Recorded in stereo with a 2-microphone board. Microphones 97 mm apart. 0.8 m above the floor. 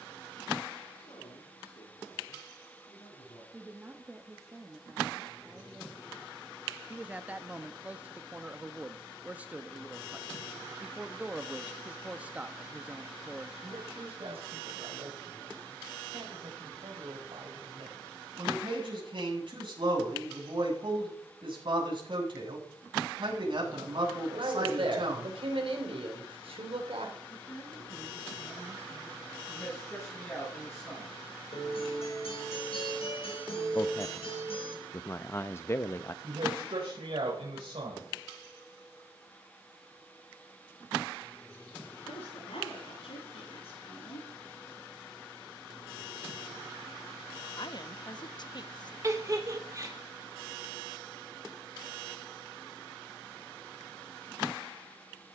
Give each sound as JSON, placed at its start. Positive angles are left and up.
{"t": 1.0, "sound": "a man speaking", "side_deg": 85, "distance_m": 10.0}
{"t": 3.5, "sound": "a woman speaking", "side_deg": -20, "distance_m": 1.5}
{"t": 6.9, "sound": "a man speaking", "side_deg": -15, "distance_m": 0.8}
{"t": 13.6, "sound": "a man speaking", "side_deg": -75, "distance_m": 4.0}
{"t": 18.4, "sound": "a man speaking", "side_deg": -55, "distance_m": 7.5}
{"t": 24.3, "sound": "a man speaking", "side_deg": -70, "distance_m": 4.0}
{"t": 27.3, "sound": "a woman speaking", "side_deg": 30, "distance_m": 4.5}
{"t": 29.5, "sound": "a man speaking", "side_deg": 25, "distance_m": 9.5}
{"t": 31.5, "sound": "a guitar", "side_deg": 75, "distance_m": 5.0}
{"t": 33.8, "sound": "a man speaking", "side_deg": 25, "distance_m": 0.5}
{"t": 36.2, "sound": "a man speaking", "side_deg": -70, "distance_m": 4.5}
{"t": 42.1, "sound": "a woman speaking", "side_deg": 85, "distance_m": 10.0}
{"t": 47.6, "sound": "a woman speaking", "side_deg": 50, "distance_m": 0.7}
{"t": 49.0, "sound": "a giggle", "side_deg": -35, "distance_m": 1.9}